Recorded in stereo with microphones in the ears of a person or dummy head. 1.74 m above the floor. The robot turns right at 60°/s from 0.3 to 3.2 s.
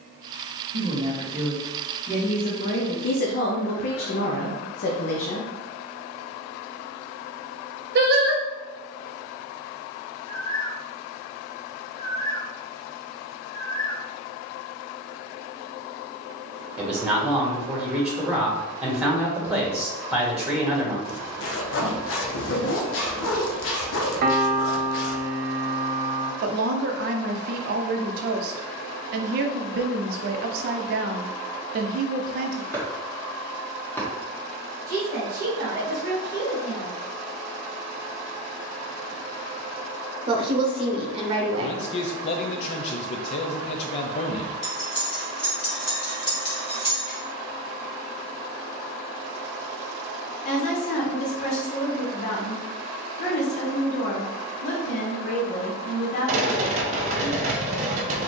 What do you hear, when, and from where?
0.7 s a woman speaking: 55° right, 1.2 m; by 2.9 s 75° left, 1.2 m
3.0 s a woman speaking: 55° left (ahead or behind), 0.6 m; by 5.5 s 50° left (ahead or behind), 0.6 m
8.0 s singing: 60° right (ahead or behind), 0.8 m
10.3 s a bird: 20° left (ahead or behind), 0.8 m
16.8 s a man speaking: 5° right (ahead or behind), 1.5 m
21.1 s a zipper: 80° left, 0.7 m
24.2 s a piano: 50° right (ahead or behind), 0.8 m
26.4 s a woman speaking: 50° right (ahead or behind), 0.6 m
32.7 s chopping: 10° left (ahead or behind), 1.2 m
34.9 s a woman speaking: 15° right (ahead or behind), 1.8 m
40.3 s a woman speaking: 30° right (ahead or behind), 0.9 m
41.6 s a man speaking: 40° left (ahead or behind), 0.5 m
44.6 s cutlery clinking: 20° left (ahead or behind), 0.8 m
50.5 s a woman speaking: 45° left (ahead or behind), 0.9 m
56.3 s a rattle: 45° right (ahead or behind), 0.9 m